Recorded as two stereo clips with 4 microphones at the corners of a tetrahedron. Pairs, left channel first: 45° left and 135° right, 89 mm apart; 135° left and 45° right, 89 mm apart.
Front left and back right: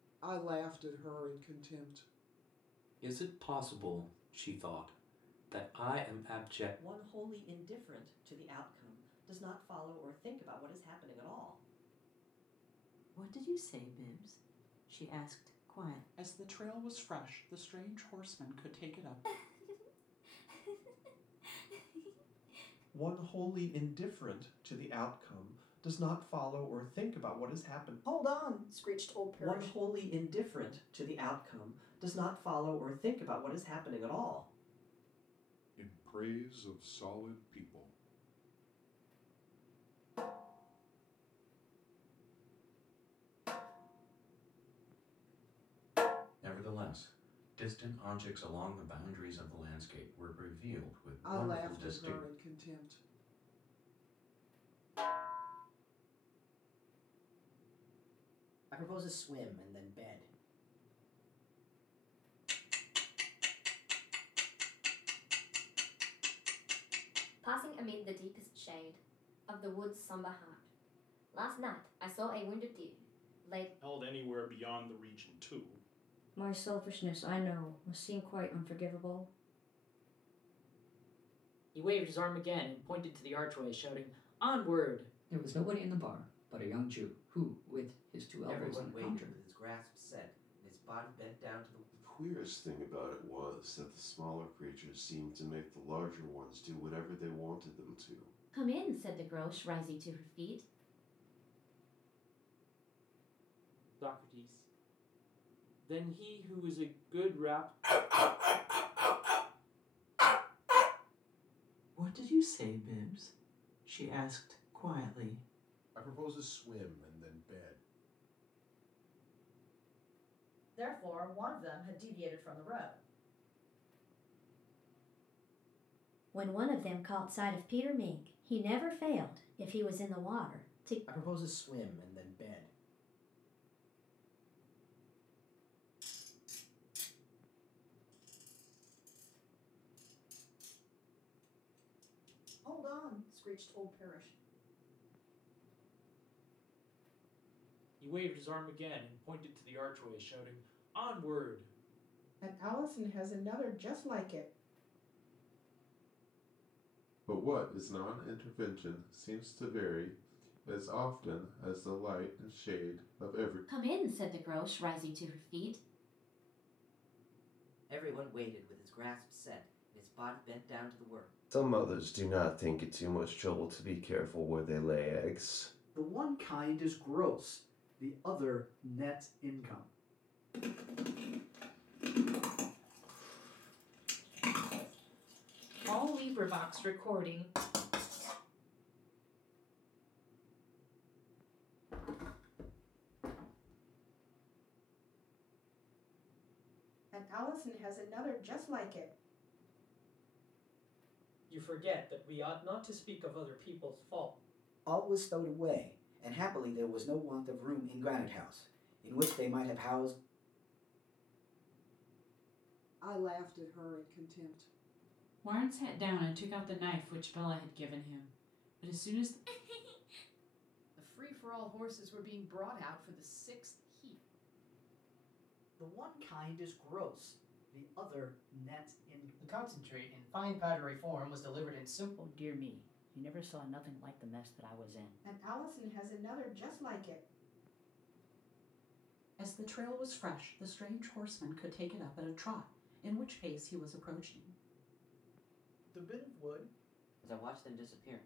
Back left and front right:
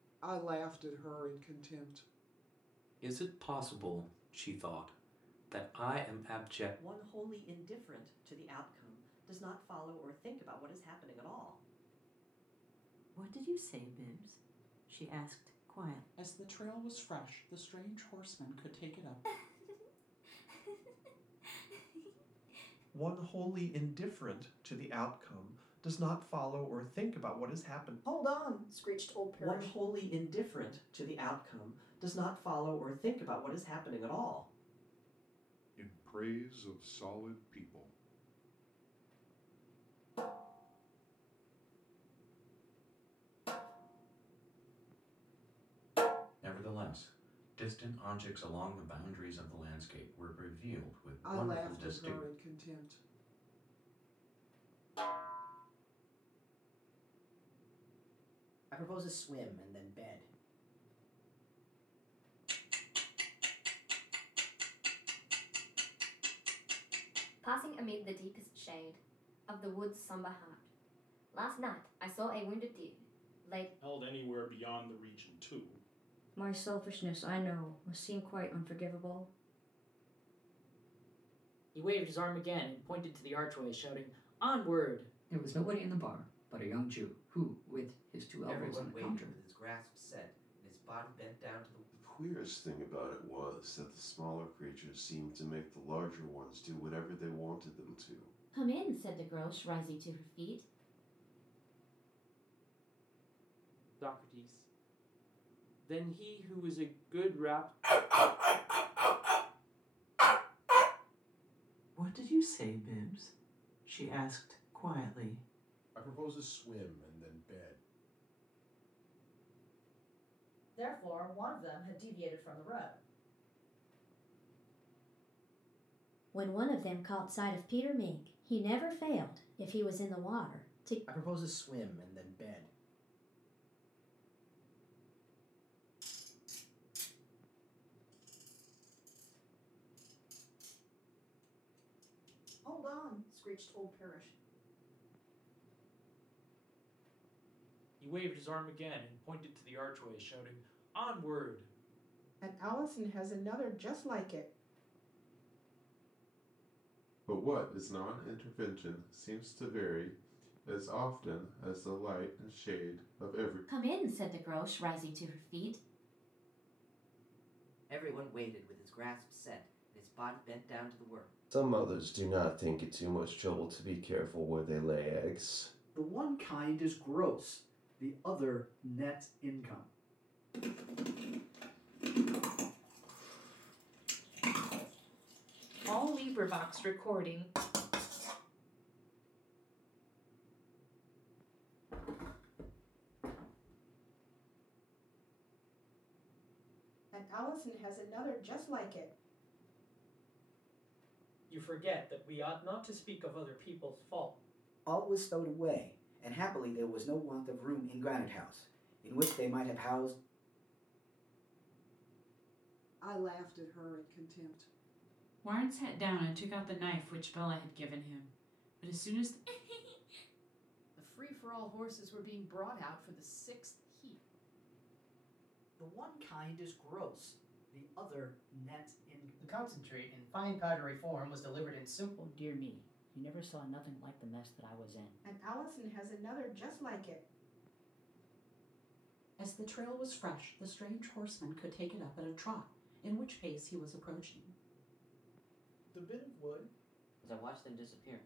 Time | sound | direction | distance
0.2 | a woman speaking | 125° right | 0.6 m
3.0 | a man speaking | 130° right | 0.7 m
6.8 | a man speaking | 125° right | 1.0 m
13.2 | a woman speaking | 20° left | 0.6 m
16.2 | a woman speaking | 145° left | 0.9 m
19.2 | a giggle | 80° left | 0.9 m
22.9 | a man speaking | 50° left | 0.7 m
28.1 | a woman speaking | 90° left | 1.0 m
29.4 | a man speaking | 175° right | 0.9 m
35.8 | a man speaking | 60° left | 0.5 m
40.2 | a cupboard door | 145° left | 0.6 m
46.4 | a man speaking | 160° right | 2.5 m
51.2 | a woman speaking | 125° right | 1.4 m
55.0 | a snare drum | 155° left | 0.5 m
58.7 | a man speaking | 145° right | 0.7 m
62.5 | ticking | 50° right | 0.7 m
67.4 | a woman speaking | 150° right | 1.8 m
73.8 | a man speaking | 135° left | 0.9 m
76.4 | a woman speaking | 55° left | 0.6 m
81.8 | a man speaking | 85° left | 0.8 m
85.3 | a man speaking | 160° right | 1.2 m
88.5 | a man speaking | 140° right | 2.5 m
91.9 | a man speaking | 145° right | 0.9 m
98.5 | a woman speaking | 145° left | 0.7 m
104.0 | a man speaking | 125° right | 0.7 m
107.8 | a dog barking | 150° right | 1.8 m
112.0 | a woman speaking | 155° right | 1.4 m
116.0 | a man speaking | 150° right | 1.8 m
120.8 | a woman speaking | 150° left | 1.1 m
126.3 | a woman speaking | 165° left | 0.5 m
131.1 | a man speaking | 50° left | 0.6 m
136.0 | cutlery clinking | 175° right | 2 m
142.6 | a woman speaking | 150° right | 1.0 m
148.0 | a man speaking | 130° right | 1.0 m
152.4 | a woman speaking | 140° right | 1.0 m
157.3 | a man speaking | 135° right | 1.8 m
163.7 | a woman speaking | 105° right | 0.9 m
167.9 | a man speaking | 150° right | 1.5 m
171.5 | a man speaking | 20° right | 0.7 m
175.9 | a man speaking | 150° right | 2 m
180.5 | chewing | 115° left | 1.0 m
185.8 | a woman speaking | 145° right | 0.9 m
187.6 | writing | 90° right | 0.7 m
191.9 | a thud | 130° left | 0.8 m
197.1 | a woman speaking | 165° left | 1.1 m
201.5 | a woman speaking | 155° right | 1.4 m
204.9 | a man speaking | 155° right | 0.8 m
209.2 | tapping | 90° right | 0.5 m
213.0 | a woman speaking | 170° right | 2 m
215.4 | a woman speaking | 135° right | 1.7 m
219.5 | a giggle | 130° left | 0.7 m
221.0 | a woman speaking | 170° right | 0.7 m
225.8 | a man speaking | 135° right | 1.7 m
229.4 | a man speaking | 175° right | 2 m
232.2 | a man speaking | 155° left | 0.7 m
235.2 | a woman speaking | 145° right | 2 m
239.4 | a woman speaking | 170° left | 1.6 m
245.9 | a man speaking | 140° left | 0.9 m
247.2 | a man speaking | 95° left | 1.0 m